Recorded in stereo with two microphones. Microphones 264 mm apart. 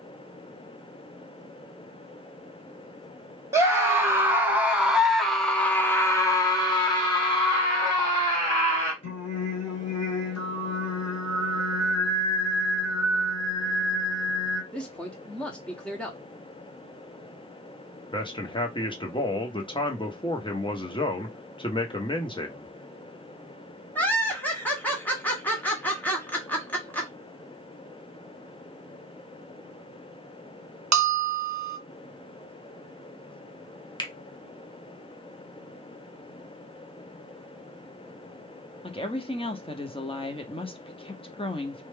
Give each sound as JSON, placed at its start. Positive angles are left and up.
{"t": 3.5, "sound": "a scream", "side_deg": -10, "distance_m": 1.4}
{"t": 9.0, "sound": "singing", "side_deg": 65, "distance_m": 1.9}
{"t": 14.7, "sound": "a man speaking", "side_deg": 5, "distance_m": 0.7}
{"t": 18.1, "sound": "a man speaking", "side_deg": 15, "distance_m": 0.7}
{"t": 23.9, "sound": "laughter", "side_deg": 5, "distance_m": 1.5}
{"t": 30.9, "sound": "a bell", "side_deg": -75, "distance_m": 0.7}
{"t": 34.0, "sound": "a finger snap", "side_deg": 15, "distance_m": 0.8}
{"t": 38.8, "sound": "a woman speaking", "side_deg": 20, "distance_m": 0.7}